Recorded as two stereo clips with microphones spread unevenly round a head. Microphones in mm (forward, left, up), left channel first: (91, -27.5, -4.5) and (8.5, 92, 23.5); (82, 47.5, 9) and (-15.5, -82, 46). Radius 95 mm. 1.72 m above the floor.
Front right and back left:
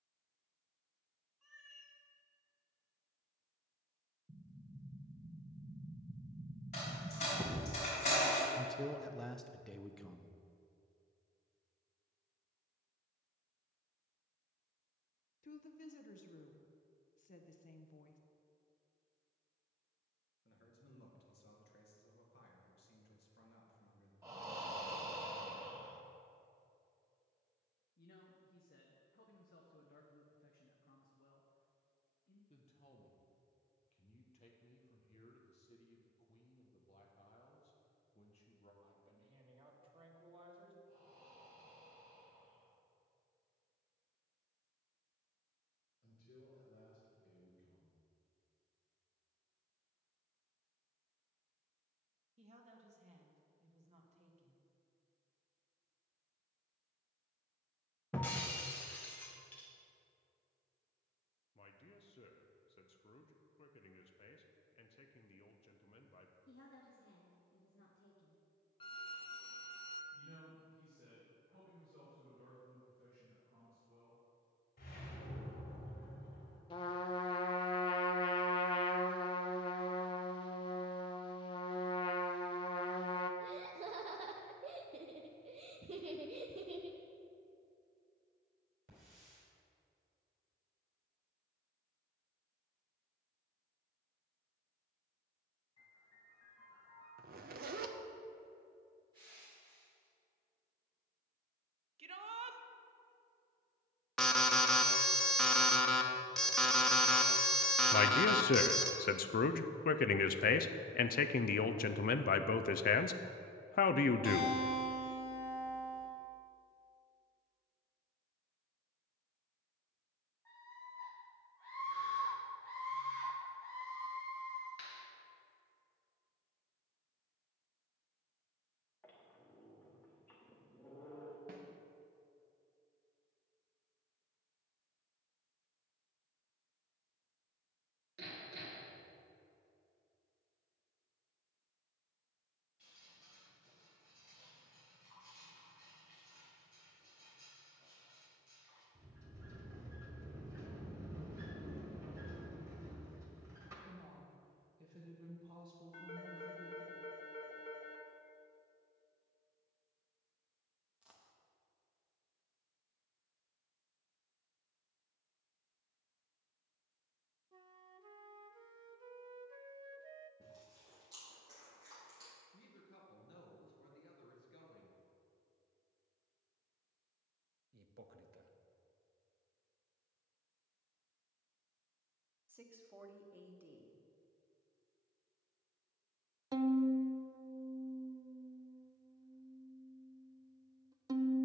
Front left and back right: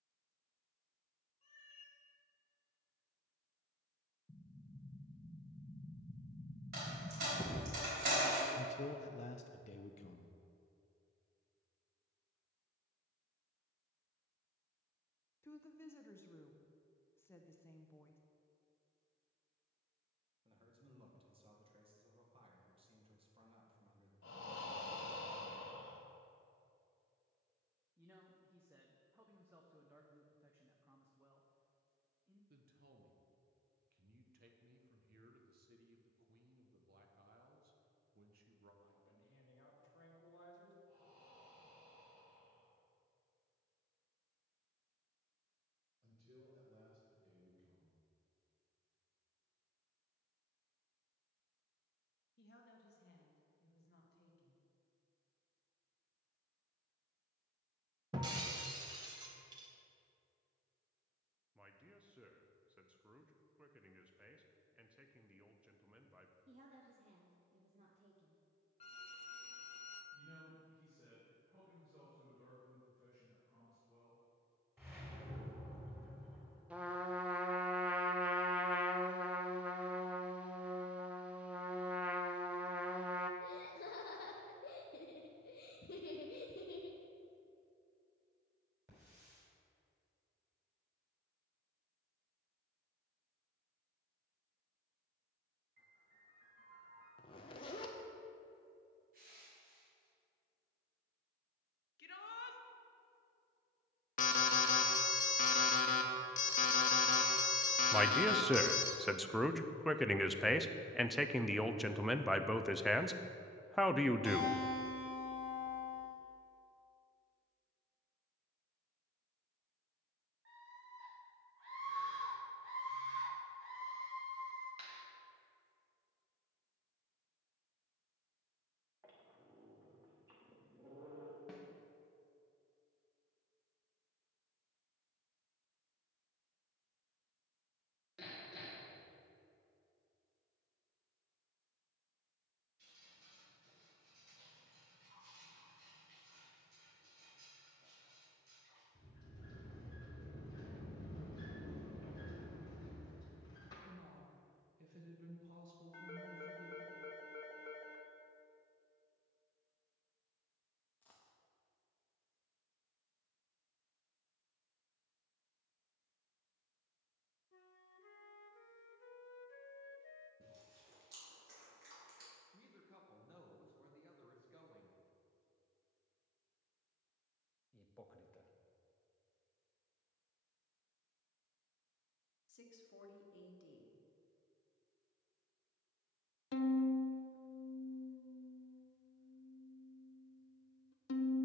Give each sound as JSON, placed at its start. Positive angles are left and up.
{"t": 1.4, "sound": "a cat meowing", "azimuth_deg": 80, "distance_m": 1.3}
{"t": 4.3, "sound": "an explosion", "azimuth_deg": 140, "distance_m": 0.8}
{"t": 6.7, "sound": "a dropped coin", "azimuth_deg": -110, "distance_m": 4.0}
{"t": 8.6, "sound": "a man speaking", "azimuth_deg": 55, "distance_m": 0.6}
{"t": 15.4, "sound": "a woman speaking", "azimuth_deg": -30, "distance_m": 0.9}
{"t": 20.4, "sound": "a man speaking", "azimuth_deg": -75, "distance_m": 1.9}
{"t": 24.2, "sound": "breathing", "azimuth_deg": 65, "distance_m": 1.6}
{"t": 28.0, "sound": "a man speaking", "azimuth_deg": -50, "distance_m": 0.9}
{"t": 32.5, "sound": "a man speaking", "azimuth_deg": -115, "distance_m": 1.1}
{"t": 38.8, "sound": "a man speaking", "azimuth_deg": 80, "distance_m": 1.9}
{"t": 40.9, "sound": "breathing", "azimuth_deg": 170, "distance_m": 2.5}
{"t": 46.0, "sound": "a man speaking", "azimuth_deg": -85, "distance_m": 2.5}
{"t": 52.4, "sound": "a woman speaking", "azimuth_deg": 90, "distance_m": 1.5}
{"t": 58.1, "sound": "breaking glass", "azimuth_deg": -145, "distance_m": 0.9}
{"t": 61.5, "sound": "a man speaking", "azimuth_deg": -80, "distance_m": 0.7}
{"t": 66.5, "sound": "a woman speaking", "azimuth_deg": -85, "distance_m": 1.0}
{"t": 68.8, "sound": "a violin", "azimuth_deg": 0, "distance_m": 0.8}
{"t": 70.1, "sound": "a man speaking", "azimuth_deg": 160, "distance_m": 2.5}
{"t": 74.8, "sound": "a whoosh", "azimuth_deg": -55, "distance_m": 3.5}
{"t": 76.7, "sound": "a trumpet", "azimuth_deg": -90, "distance_m": 0.5}
{"t": 83.4, "sound": "laughter", "azimuth_deg": 80, "distance_m": 0.7}
{"t": 88.9, "sound": "a hiss", "azimuth_deg": 160, "distance_m": 4.0}
{"t": 95.8, "sound": "a piano", "azimuth_deg": -130, "distance_m": 4.0}
{"t": 97.2, "sound": "a zipper", "azimuth_deg": 115, "distance_m": 0.7}
{"t": 99.1, "sound": "crushing", "azimuth_deg": -170, "distance_m": 2.5}
{"t": 102.0, "sound": "a shout", "azimuth_deg": 90, "distance_m": 0.7}
{"t": 104.2, "sound": "an alarm", "azimuth_deg": 30, "distance_m": 1.0}
{"t": 107.9, "sound": "a man speaking", "azimuth_deg": -45, "distance_m": 0.5}
{"t": 114.2, "sound": "a guitar", "azimuth_deg": 140, "distance_m": 2.5}
{"t": 120.5, "sound": "a scream", "azimuth_deg": -135, "distance_m": 2.0}
{"t": 124.8, "sound": "a clap", "azimuth_deg": -80, "distance_m": 2.0}
{"t": 129.0, "sound": "a squeak", "azimuth_deg": -145, "distance_m": 1.2}
{"t": 131.5, "sound": "a snare drum", "azimuth_deg": 145, "distance_m": 1.2}
{"t": 138.2, "sound": "hammering", "azimuth_deg": 145, "distance_m": 2.0}
{"t": 142.8, "sound": "dripping", "azimuth_deg": -155, "distance_m": 4.0}
{"t": 148.9, "sound": "a sliding door", "azimuth_deg": 125, "distance_m": 1.7}
{"t": 153.8, "sound": "a woman speaking", "azimuth_deg": -170, "distance_m": 1.7}
{"t": 155.9, "sound": "a phone ringing", "azimuth_deg": -25, "distance_m": 1.3}
{"t": 161.0, "sound": "a dropped coin", "azimuth_deg": 150, "distance_m": 1.0}
{"t": 167.5, "sound": "a flute", "azimuth_deg": 85, "distance_m": 0.5}
{"t": 170.4, "sound": "chewing", "azimuth_deg": -165, "distance_m": 2.5}
{"t": 172.5, "sound": "a woman speaking", "azimuth_deg": -55, "distance_m": 1.3}
{"t": 177.7, "sound": "a man speaking", "azimuth_deg": 140, "distance_m": 0.7}
{"t": 182.5, "sound": "a woman speaking", "azimuth_deg": 50, "distance_m": 1.3}
{"t": 186.5, "sound": "a violin", "azimuth_deg": 65, "distance_m": 0.6}